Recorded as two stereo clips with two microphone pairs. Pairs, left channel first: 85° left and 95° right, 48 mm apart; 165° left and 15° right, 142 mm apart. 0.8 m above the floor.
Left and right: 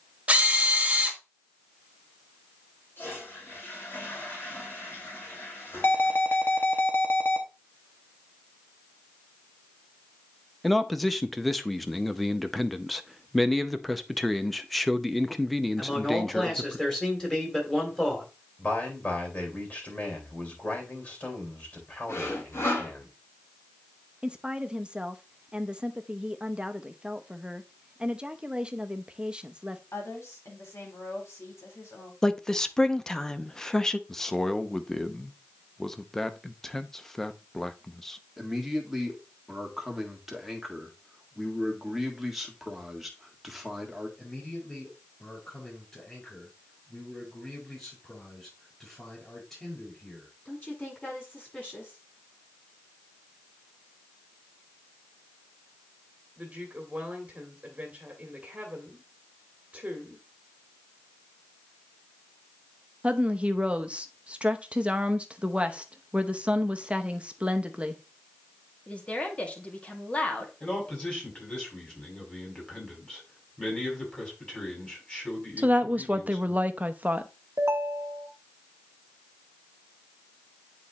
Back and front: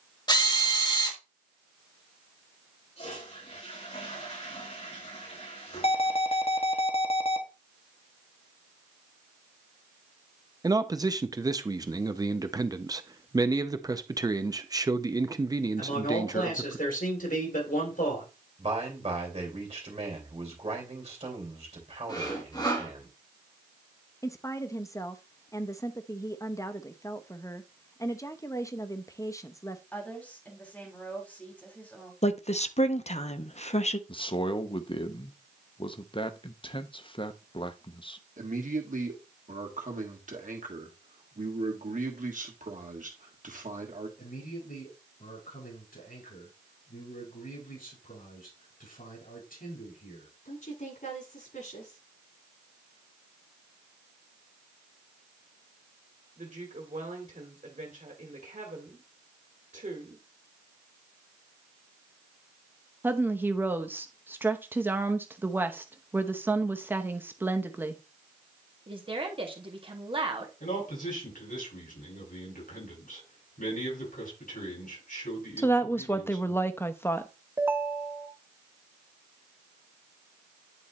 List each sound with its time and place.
0.3 s a drill: 150° right, 1.4 m
3.0 s a toilet flushing: 125° left, 4.5 m
5.8 s an alarm: 125° left, 1.0 m
10.6 s a man speaking: 10° right, 0.6 m
15.8 s a man speaking: 160° left, 3 m
18.6 s a man speaking: 30° left, 3 m
22.1 s sawing: 100° left, 2.5 m
24.2 s a woman speaking: 145° right, 0.7 m
29.9 s a woman speaking: 85° left, 3 m
32.2 s a woman speaking: 160° left, 0.6 m
34.1 s a man speaking: 165° left, 0.7 m
38.4 s a man speaking: 10° right, 1.7 m
44.2 s a man speaking: 165° left, 6.5 m
50.5 s a woman speaking: 140° left, 6.5 m
56.4 s a woman speaking: 40° right, 2 m
63.0 s a woman speaking: 75° right, 0.8 m
68.9 s a woman speaking: 25° left, 1.8 m
70.6 s a man speaking: 150° left, 5.5 m
75.6 s a woman speaking: 130° right, 0.6 m
77.6 s a ringtone: 90° right, 1.1 m